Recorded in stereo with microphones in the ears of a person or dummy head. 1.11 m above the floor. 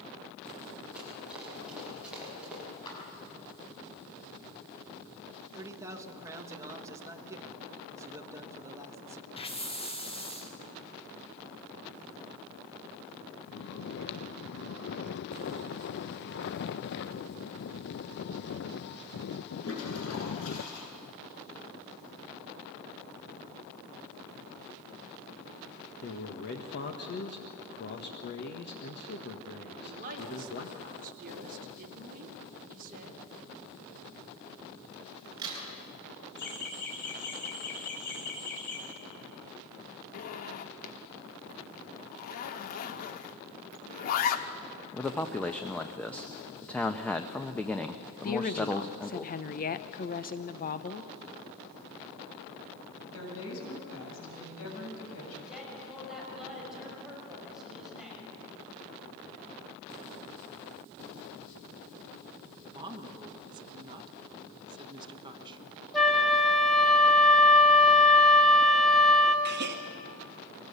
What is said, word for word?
Thirty thousand crowns and arms is not given, as you have done for the last six years. There were red foxes, cross grays, and silver grays. Life is black. Dearest, didn't we? He said. With a population like this, the town had, from the beginning, the, the more original, settled and said Henriette, caressing the bauble. There were days went past, never to catch it. Dead before that blood had turned purple, that's his name. Honorable, is it not? Said Mister Fox.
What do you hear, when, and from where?
0.9 s running footsteps: 5° right (ahead or behind), 9 m
2.9 s a clap: 25° left (ahead or behind), 7 m
5.5 s a man speaking: 15° right (ahead or behind), 1.5 m
9.4 s a hiss: 30° left (ahead or behind), 1.2 m
13.5 s snoring: 60° left (ahead or behind), 0.5 m
19.6 s a toilet flushing: 80° left, 7.5 m
26.0 s a man speaking: 55° left (ahead or behind), 1.5 m
29.8 s a woman speaking: 45° right (ahead or behind), 3.5 m
34.9 s a crack: 20° right (ahead or behind), 9 m
36.4 s laughter: 55° left (ahead or behind), 1.5 m
40.1 s a zipper: 45° left (ahead or behind), 1.0 m
44.9 s a man speaking: 5° left (ahead or behind), 0.8 m
48.2 s a woman speaking: 35° left (ahead or behind), 0.8 m
53.1 s a woman speaking: 80° left, 7.5 m
55.5 s a woman speaking: centre (ahead or behind), 6.5 m
62.5 s a woman speaking: 25° right (ahead or behind), 1.2 m
65.9 s a flute: centre (ahead or behind), 1.5 m
69.5 s a gasp: 55° right (ahead or behind), 1.3 m